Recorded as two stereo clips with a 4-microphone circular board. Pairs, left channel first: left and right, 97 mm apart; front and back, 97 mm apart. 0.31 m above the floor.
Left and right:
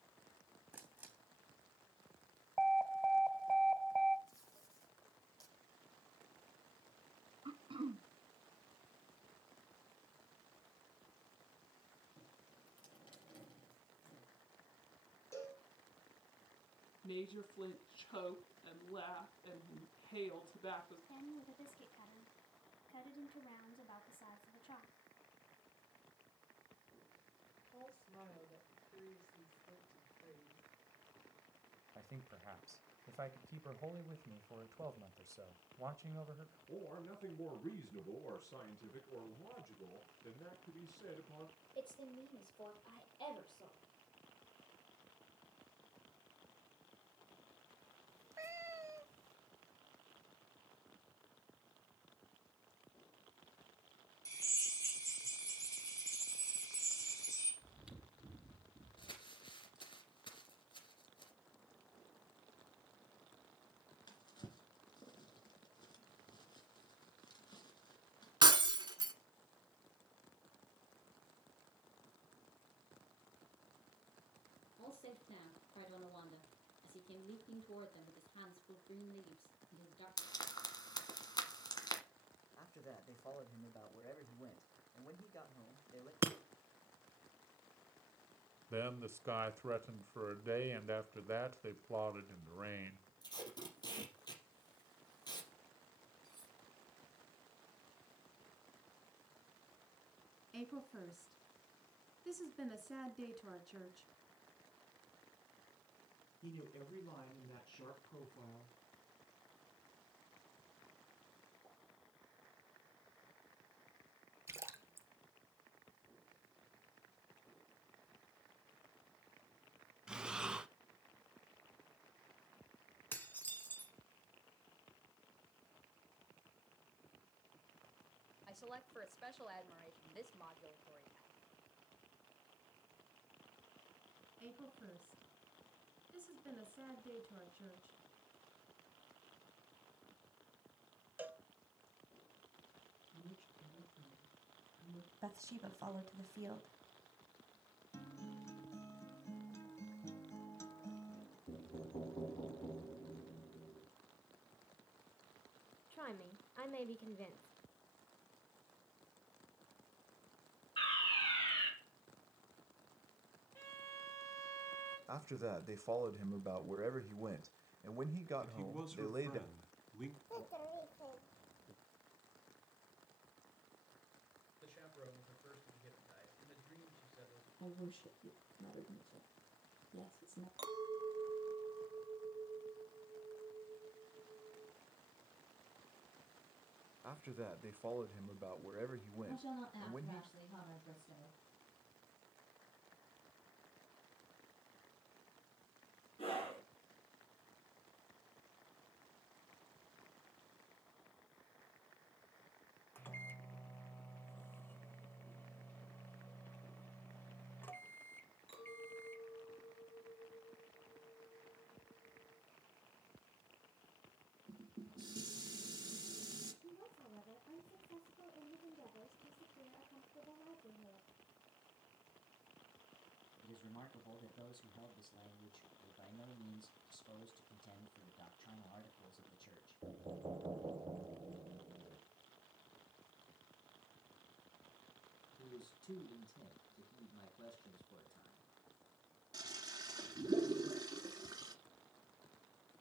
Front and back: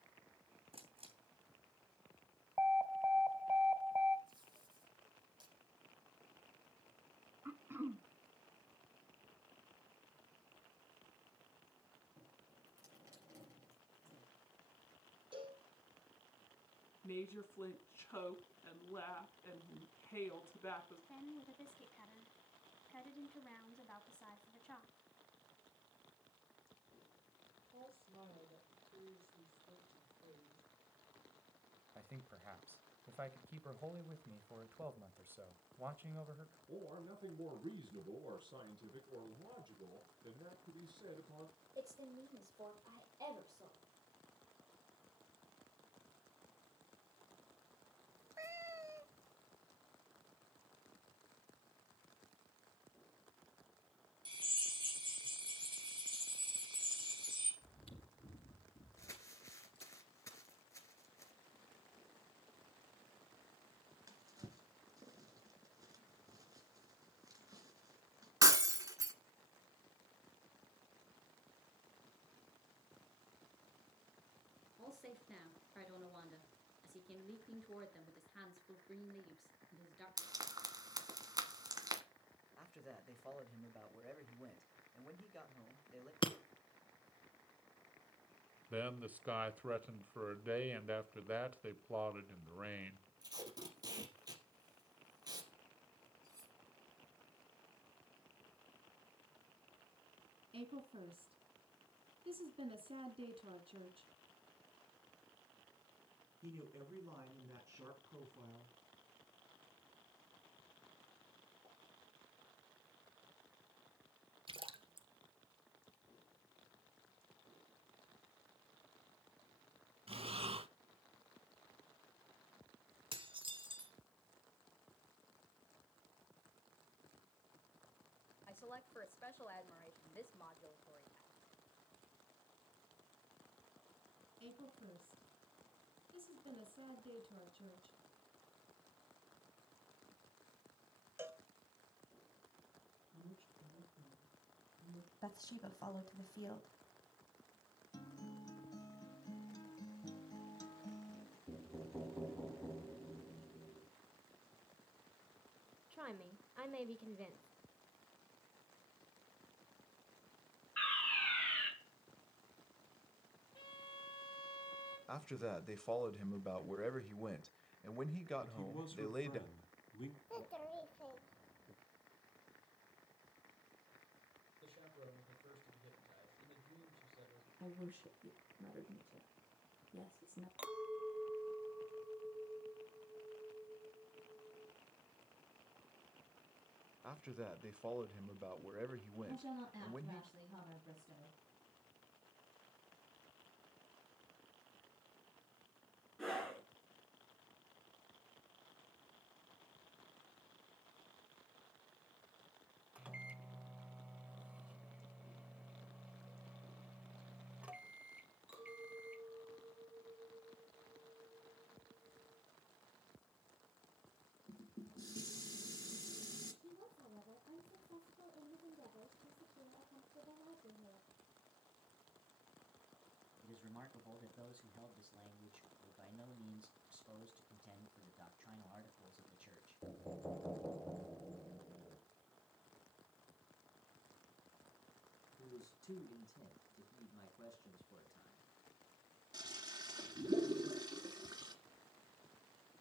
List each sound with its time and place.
0.7 s a camera shutter: 165° right, 3 m
2.6 s an alarm: 165° left, 0.8 m
4.3 s tape being pulled: 135° left, 6 m
7.5 s throat clearing: 115° right, 1.1 m
12.2 s dripping: 120° left, 6.5 m
15.3 s a cowbell: 150° left, 4.5 m
17.0 s a woman speaking: 60° left, 2.5 m
21.1 s a woman speaking: 80° left, 2 m
27.6 s a woman speaking: 170° left, 5.5 m
31.9 s a man speaking: 125° right, 1.3 m
36.7 s a man speaking: 145° left, 5 m
41.8 s a woman speaking: 125° left, 7 m
48.1 s a cat meowing: 135° right, 0.7 m
54.2 s a drill: 145° left, 4.5 m
57.6 s chewing: 10° right, 2 m
59.0 s crumpling: 55° left, 2 m
64.1 s a drawer: 130° left, 2.5 m
68.4 s breaking glass: 130° right, 1.5 m
74.8 s a woman speaking: 90° left, 4.5 m
80.2 s frying: 135° left, 1.5 m
82.6 s a man speaking: 90° left, 1.7 m
86.2 s breaking glass: 30° right, 1.7 m
88.7 s a man speaking: 120° right, 1.0 m
93.2 s tape being pulled: 130° left, 2.5 m
96.2 s cutlery clinking: 125° left, 6.5 m
100.5 s a woman speaking: straight behind, 3 m
106.4 s a man speaking: 125° left, 4.5 m
111.6 s a pop: 130° left, 4.5 m
114.5 s a splash: 155° right, 1.0 m
120.1 s breathing: 170° right, 0.7 m
123.1 s dishes clattering: 160° left, 2 m
128.5 s a woman speaking: straight ahead, 1.3 m
134.4 s a woman speaking: 165° right, 3 m
141.2 s a cowbell: 145° right, 1.0 m
143.1 s a woman speaking: 175° right, 4 m
145.2 s a woman speaking: 40° right, 1.9 m
147.9 s a guitar: 35° left, 1.3 m
151.5 s knocking: 95° left, 2 m
155.9 s a woman speaking: 125° left, 0.9 m
160.8 s a fire alarm: 75° left, 5 m
163.6 s a violin: 30° left, 2.5 m
165.1 s a man speaking: 80° right, 1.1 m
168.4 s a man speaking: 5° right, 2.5 m
170.3 s a child speaking: 65° left, 0.5 m
174.6 s a man speaking: 170° left, 5.5 m
177.6 s a woman speaking: 110° left, 4.5 m
180.6 s a clink: 105° right, 0.7 m
187.0 s a man speaking: 120° right, 0.9 m
189.3 s a woman speaking: 130° left, 7 m
196.2 s a scream: 85° left, 4.5 m
202.9 s a microwave: 120° left, 0.8 m
208.5 s a clink: 100° left, 3 m
214.5 s dishes clattering: 50° right, 2.5 m
216.6 s a woman speaking: 140° left, 4.5 m
223.4 s a man speaking: 105° left, 2.5 m
229.8 s knocking: 90° right, 1.1 m
235.4 s a man speaking: 50° left, 3.5 m
239.3 s a toilet flushing: 135° right, 1.5 m